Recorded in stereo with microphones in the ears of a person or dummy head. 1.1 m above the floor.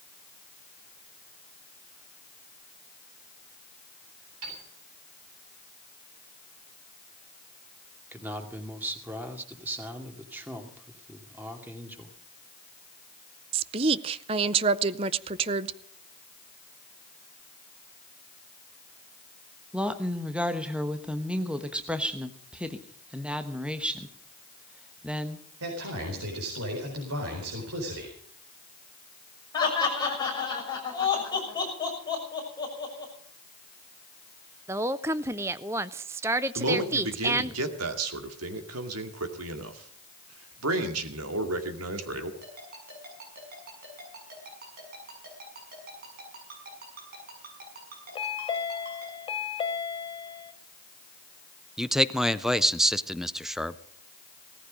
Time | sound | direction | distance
4.4 | a piano | 85° right | 8.5 m
8.1 | a man speaking | 5° right (ahead or behind) | 2.5 m
13.5 | a woman speaking | 30° right (ahead or behind) | 0.6 m
19.7 | a woman speaking | 5° right (ahead or behind) | 1.2 m
25.6 | a man speaking | 85° right | 4.5 m
29.5 | laughter | 20° left (ahead or behind) | 6.5 m
34.7 | a woman speaking | 15° right (ahead or behind) | 0.5 m
36.5 | a man speaking | 80° right | 2 m
42.4 | a ringtone | 55° right (ahead or behind) | 6.5 m
48.1 | a chime | 20° left (ahead or behind) | 1.2 m
51.8 | a man speaking | centre (ahead or behind) | 0.6 m